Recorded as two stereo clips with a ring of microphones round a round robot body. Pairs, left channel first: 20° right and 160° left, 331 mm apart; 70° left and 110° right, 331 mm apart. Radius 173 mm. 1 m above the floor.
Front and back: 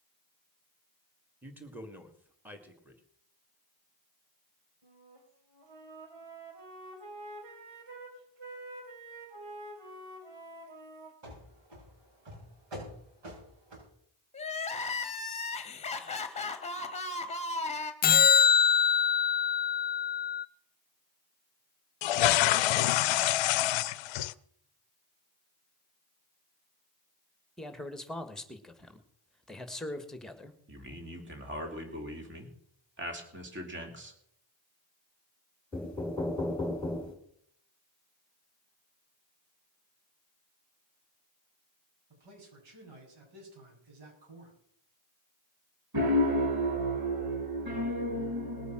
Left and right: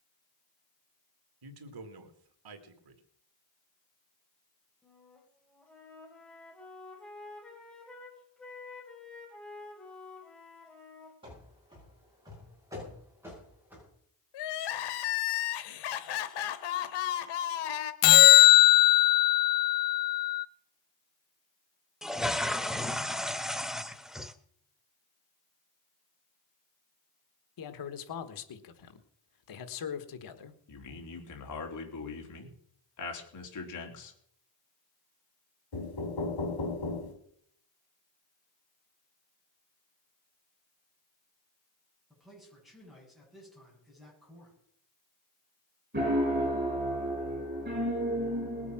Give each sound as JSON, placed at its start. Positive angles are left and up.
{"t": 1.4, "sound": "a man speaking", "azimuth_deg": -120, "distance_m": 2.0}
{"t": 4.8, "sound": "a flute", "azimuth_deg": 155, "distance_m": 3.5}
{"t": 11.2, "sound": "running footsteps", "azimuth_deg": 170, "distance_m": 7.5}
{"t": 14.3, "sound": "crying", "azimuth_deg": 50, "distance_m": 1.3}
{"t": 18.0, "sound": "a bell", "azimuth_deg": 40, "distance_m": 0.5}
{"t": 22.0, "sound": "a toilet flushing", "azimuth_deg": -25, "distance_m": 0.5}
{"t": 27.6, "sound": "a man speaking", "azimuth_deg": 65, "distance_m": 1.5}
{"t": 30.7, "sound": "a man speaking", "azimuth_deg": 100, "distance_m": 3.0}
{"t": 35.7, "sound": "knocking", "azimuth_deg": 65, "distance_m": 3.0}
{"t": 42.1, "sound": "a man speaking", "azimuth_deg": 160, "distance_m": 8.0}
{"t": 45.9, "sound": "a piano", "azimuth_deg": -175, "distance_m": 6.5}